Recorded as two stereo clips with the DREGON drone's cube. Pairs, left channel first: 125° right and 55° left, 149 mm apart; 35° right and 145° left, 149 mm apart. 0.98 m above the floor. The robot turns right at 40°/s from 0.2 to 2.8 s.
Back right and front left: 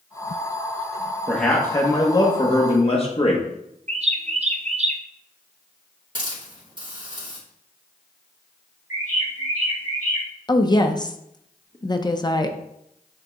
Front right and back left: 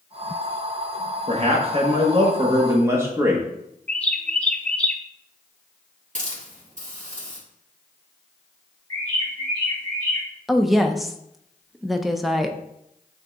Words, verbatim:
Perhaps had my love for her been less great. Oh, yes. That is, I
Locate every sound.
1.3 s a man speaking: 150° left, 1.2 m; by 3.5 s 150° right, 1.2 m
3.9 s a bird: 45° left, 0.6 m
6.2 s a hiss: 115° left, 2.5 m
8.9 s a bird: 110° right, 4 m
10.5 s a woman speaking: 125° right, 0.6 m